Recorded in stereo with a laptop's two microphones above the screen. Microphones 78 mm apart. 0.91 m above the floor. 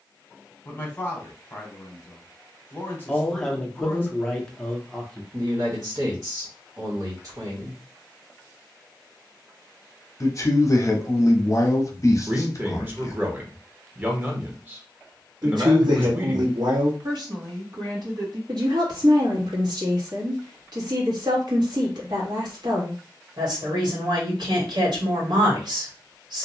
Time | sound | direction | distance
0.7 | a man speaking | 25° left (ahead or behind) | 1.1 m
3.1 | a man speaking | 5° left (ahead or behind) | 0.7 m
5.3 | a man speaking | 55° right (ahead or behind) | 1.3 m
10.2 | a man speaking | 40° left (ahead or behind) | 0.7 m
12.3 | a man speaking | 25° right (ahead or behind) | 1.0 m
15.4 | a man speaking | 65° right (ahead or behind) | 1.3 m
17.0 | a woman speaking | 60° right (ahead or behind) | 1.0 m
18.5 | a woman speaking | 65° right (ahead or behind) | 1.2 m
23.4 | a woman speaking | 70° right (ahead or behind) | 1.7 m